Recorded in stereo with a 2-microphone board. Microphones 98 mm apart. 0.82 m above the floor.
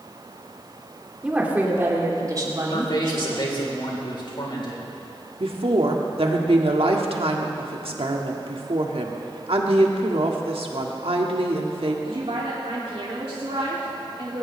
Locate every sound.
1.2 s a woman speaking: 10° right (ahead or behind), 2.5 m; by 3.5 s 65° right (ahead or behind), 3 m
2.7 s a man speaking: 55° left (ahead or behind), 3.5 m
5.4 s a woman speaking: 75° right (ahead or behind), 1.7 m
12.1 s a woman speaking: 70° right (ahead or behind), 2.5 m